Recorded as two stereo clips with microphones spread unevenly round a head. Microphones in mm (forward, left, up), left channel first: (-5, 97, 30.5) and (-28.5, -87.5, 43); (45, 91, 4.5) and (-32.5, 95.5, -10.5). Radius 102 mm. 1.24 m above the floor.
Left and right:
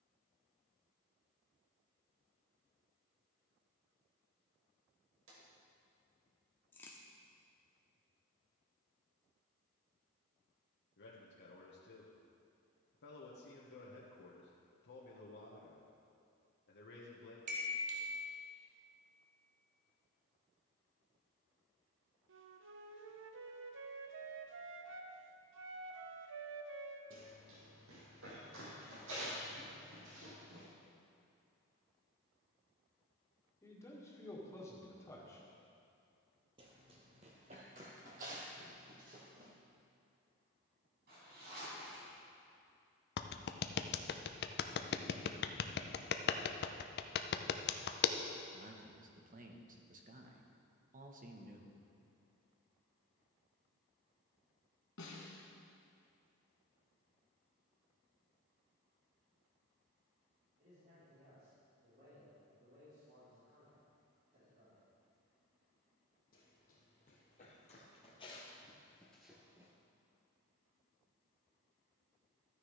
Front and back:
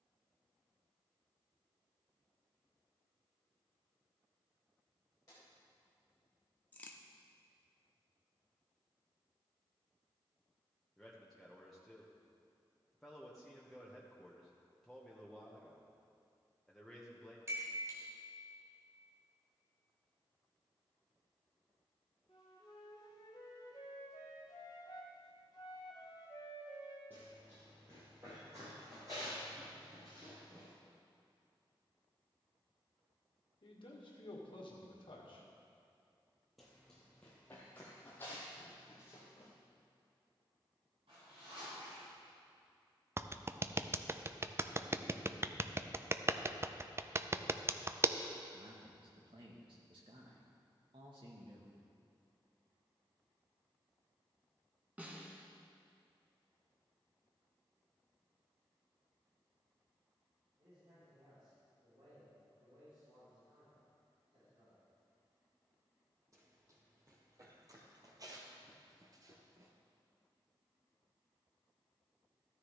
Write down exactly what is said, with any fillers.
Regiment got orders too. A fellow would see him go to headquarters. Told me a little while ago. And they raised the blame. He does feel pleasant to touch. The mountains, the plains, the sky, all seem new. It is everything else. The way, the way Swans conduct, said his mother.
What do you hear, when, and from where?
5.3 s a drawer: 75° right, 3.5 m
6.7 s a crack: 5° left, 0.8 m
11.0 s a man speaking: 90° left, 1.3 m
17.5 s a chime: 125° right, 1.1 m
22.3 s a flute: 75° right, 0.7 m
27.1 s running footsteps: 100° right, 3 m; by 30.7 s 120° right, 5 m
33.6 s a man speaking: 10° left, 1.8 m
36.6 s running footsteps: 70° right, 1.4 m; by 39.5 s 55° right, 2.5 m
41.1 s a zipper: 135° right, 4 m
43.2 s a clap: 115° left, 0.5 m
48.5 s a man speaking: 145° right, 1.2 m
55.0 s a snare drum: 100° left, 2.5 m
60.6 s a man speaking: 130° right, 4 m
66.3 s running footsteps: 125° left, 3 m; by 69.7 s 150° right, 1.4 m